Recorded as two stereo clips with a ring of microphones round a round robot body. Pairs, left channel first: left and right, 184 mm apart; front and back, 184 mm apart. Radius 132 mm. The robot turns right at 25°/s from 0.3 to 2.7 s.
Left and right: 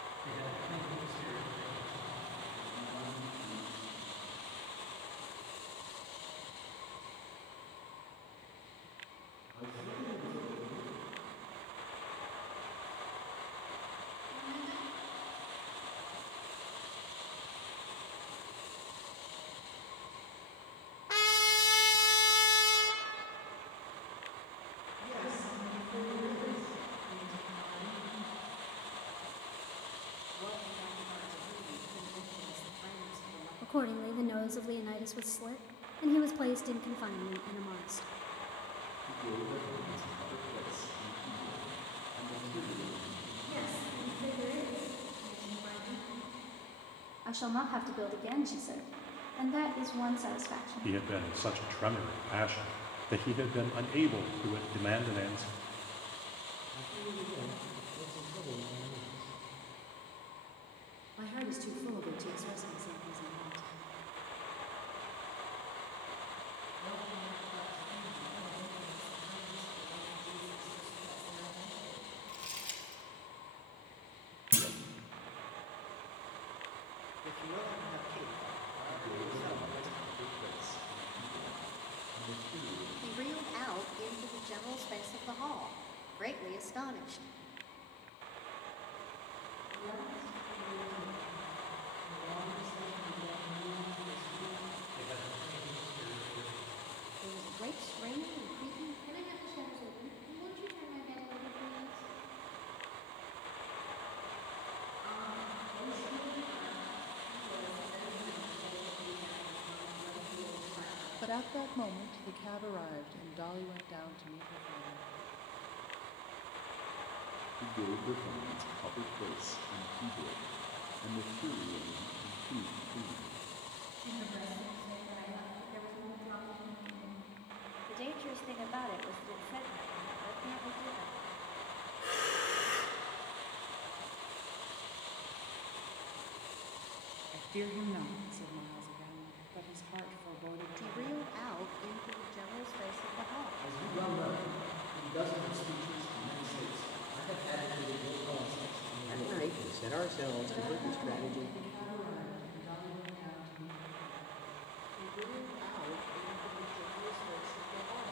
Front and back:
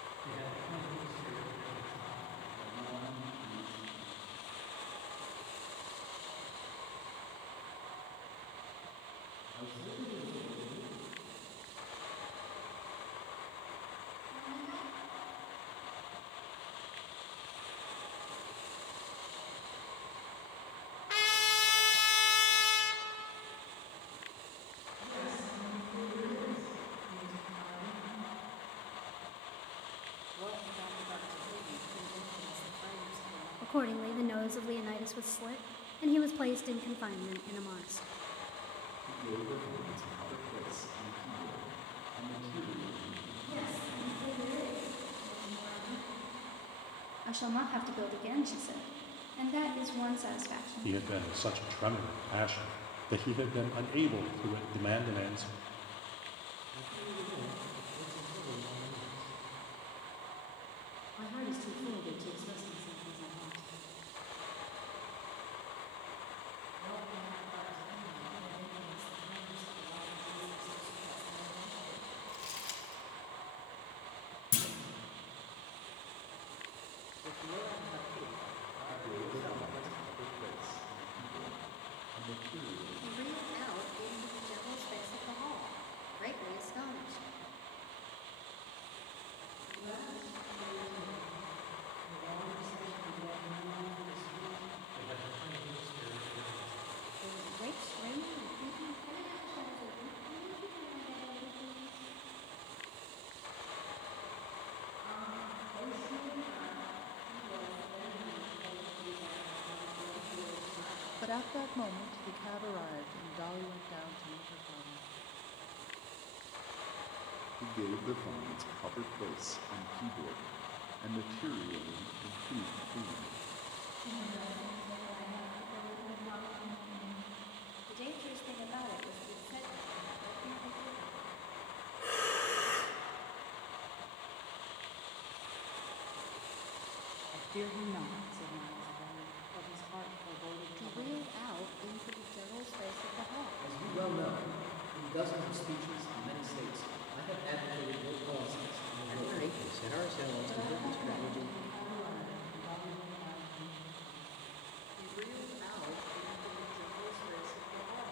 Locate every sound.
0.2 s a man speaking: 130° right, 4 m; by 2.1 s 85° right, 4 m
2.6 s a man speaking: 115° left, 4.5 m; by 4.2 s 120° left, 4.5 m
9.5 s a man speaking: 110° left, 3.5 m
14.3 s a woman speaking: 90° right, 2.5 m
21.1 s a trumpet: 20° left, 1.2 m
25.0 s a woman speaking: 155° right, 6.5 m
30.4 s a woman speaking: 130° left, 1.6 m
33.6 s a woman speaking: 75° left, 0.6 m
39.1 s a man speaking: 115° left, 4.5 m
43.4 s a woman speaking: 130° right, 5.5 m
47.2 s a woman speaking: 160° right, 0.9 m
50.8 s a man speaking: 160° right, 0.6 m
56.7 s a man speaking: straight behind, 1.5 m
61.2 s a woman speaking: 70° right, 2 m
66.8 s a woman speaking: 145° left, 3 m
72.3 s crumpling: 25° left, 3.5 m
74.5 s a clunk: 15° right, 1.5 m
77.2 s a man speaking: 120° right, 1.0 m
78.9 s a man speaking: 115° right, 1.6 m
83.0 s a woman speaking: straight ahead, 1.6 m
89.7 s a woman speaking: 150° left, 6 m
95.0 s a man speaking: 115° left, 5 m
97.2 s a woman speaking: 150° right, 0.7 m
99.0 s a woman speaking: 130° right, 1.6 m
105.0 s a woman speaking: 115° right, 5.5 m
111.2 s a woman speaking: 50° left, 0.7 m
117.6 s a man speaking: 90° left, 0.9 m
124.0 s a woman speaking: 90° right, 5 m
127.9 s a woman speaking: 10° left, 1.5 m
132.0 s breathing: 75° left, 1.7 m
137.3 s a woman speaking: 95° right, 0.9 m
140.8 s a woman speaking: 175° right, 0.6 m
143.6 s a man speaking: 145° left, 2 m
149.1 s a man speaking: 15° left, 1.4 m
150.5 s a woman speaking: 60° left, 4.5 m
155.0 s a woman speaking: 150° right, 1.3 m